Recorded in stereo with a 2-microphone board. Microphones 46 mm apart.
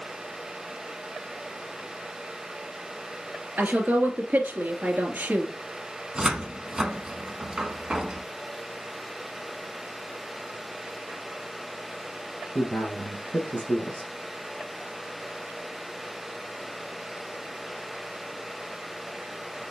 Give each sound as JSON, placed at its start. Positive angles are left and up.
{"t": 3.6, "sound": "a woman speaking", "side_deg": -40, "distance_m": 2.5}
{"t": 6.2, "sound": "a cupboard door", "side_deg": -20, "distance_m": 0.7}
{"t": 12.6, "sound": "a man speaking", "side_deg": 30, "distance_m": 2.5}